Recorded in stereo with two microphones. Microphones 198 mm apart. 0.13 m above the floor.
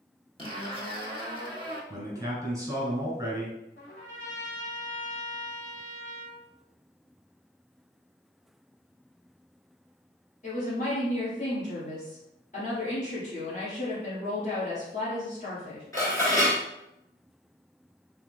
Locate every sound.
0.4 s a zipper: 30° left (ahead or behind), 0.9 m
1.9 s a man speaking: 20° right (ahead or behind), 1.2 m
3.8 s a trumpet: 70° left (ahead or behind), 1.9 m
10.4 s a woman speaking: 45° left (ahead or behind), 2.0 m
15.9 s dishes clattering: 15° left (ahead or behind), 1.3 m